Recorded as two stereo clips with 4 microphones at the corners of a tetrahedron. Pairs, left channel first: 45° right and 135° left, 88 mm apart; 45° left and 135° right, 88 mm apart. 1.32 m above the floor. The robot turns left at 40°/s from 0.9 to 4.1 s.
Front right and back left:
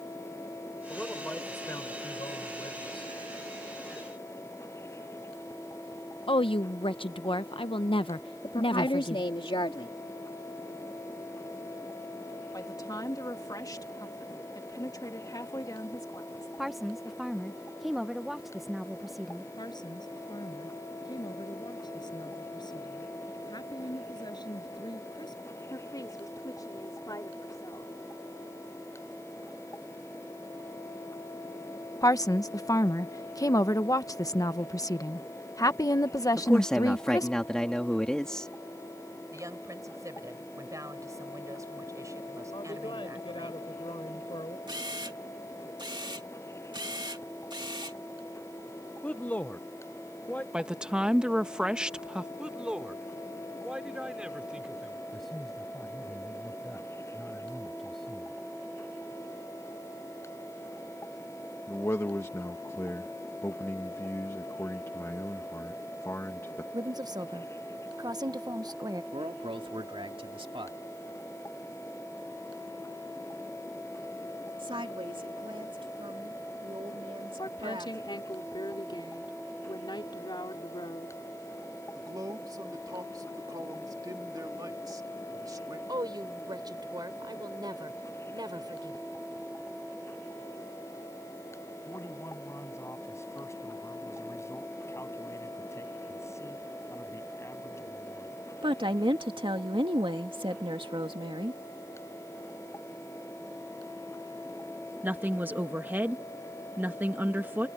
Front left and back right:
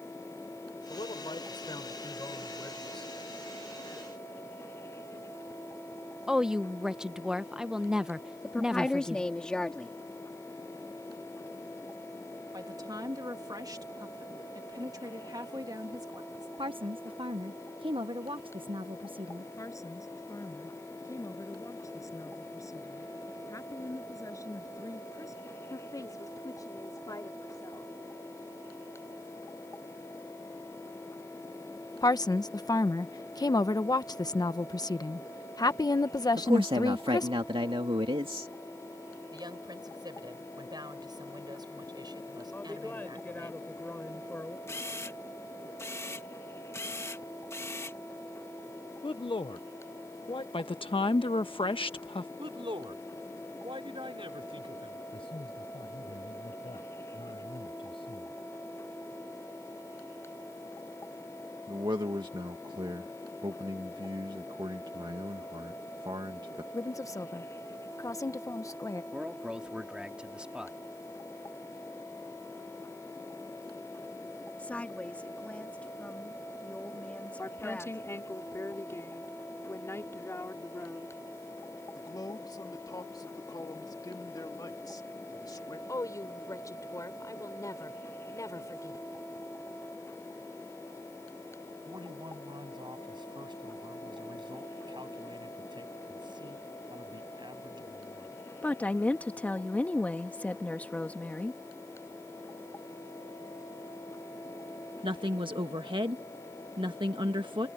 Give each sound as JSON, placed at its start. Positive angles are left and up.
{"t": 0.9, "sound": "a man speaking", "azimuth_deg": 40}
{"t": 6.3, "sound": "a woman speaking", "azimuth_deg": -55}
{"t": 8.4, "sound": "a woman speaking", "azimuth_deg": -35}
{"t": 12.5, "sound": "a woman speaking", "azimuth_deg": -90}
{"t": 16.6, "sound": "a woman speaking", "azimuth_deg": -140}
{"t": 19.6, "sound": "a woman speaking", "azimuth_deg": -10}
{"t": 25.7, "sound": "a woman speaking", "azimuth_deg": 0}
{"t": 32.0, "sound": "a woman speaking", "azimuth_deg": 0}
{"t": 36.4, "sound": "a man speaking", "azimuth_deg": -130}
{"t": 39.3, "sound": "a woman speaking", "azimuth_deg": -175}
{"t": 42.5, "sound": "a woman speaking", "azimuth_deg": -25}
{"t": 44.7, "sound": "a camera shutter", "azimuth_deg": 100}
{"t": 49.0, "sound": "a man speaking", "azimuth_deg": 25}
{"t": 50.5, "sound": "a woman speaking", "azimuth_deg": 55}
{"t": 52.4, "sound": "a man speaking", "azimuth_deg": -145}
{"t": 55.1, "sound": "a man speaking", "azimuth_deg": 40}
{"t": 61.7, "sound": "a man speaking", "azimuth_deg": -105}
{"t": 66.7, "sound": "a woman speaking", "azimuth_deg": 95}
{"t": 69.1, "sound": "a man speaking", "azimuth_deg": 145}
{"t": 74.6, "sound": "a woman speaking", "azimuth_deg": 120}
{"t": 77.4, "sound": "a woman speaking", "azimuth_deg": -15}
{"t": 82.0, "sound": "a man speaking", "azimuth_deg": 90}
{"t": 85.9, "sound": "a woman speaking", "azimuth_deg": 95}
{"t": 91.8, "sound": "a man speaking", "azimuth_deg": -105}
{"t": 98.6, "sound": "a woman speaking", "azimuth_deg": 120}
{"t": 105.0, "sound": "a woman speaking", "azimuth_deg": -160}